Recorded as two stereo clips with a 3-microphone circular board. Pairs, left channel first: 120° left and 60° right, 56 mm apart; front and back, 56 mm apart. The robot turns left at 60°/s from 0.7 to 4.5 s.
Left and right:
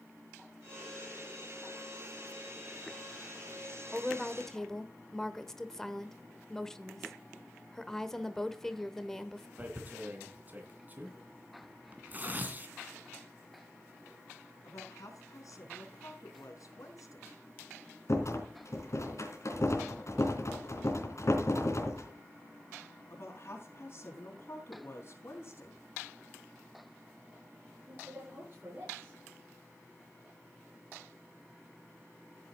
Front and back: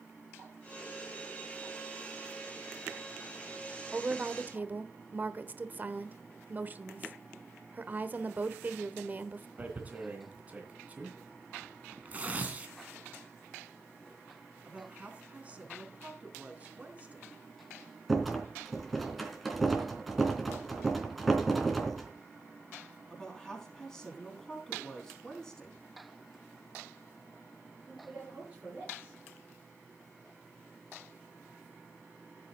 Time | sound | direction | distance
3.9 | a woman speaking | 125° right | 1.0 m
9.6 | tearing paper | 115° right | 2.5 m
14.6 | a woman speaking | 115° left | 3.5 m
18.1 | a rattle | 90° left | 3 m
23.1 | a woman speaking | 80° left | 4 m
27.9 | a woman speaking | 115° right | 8 m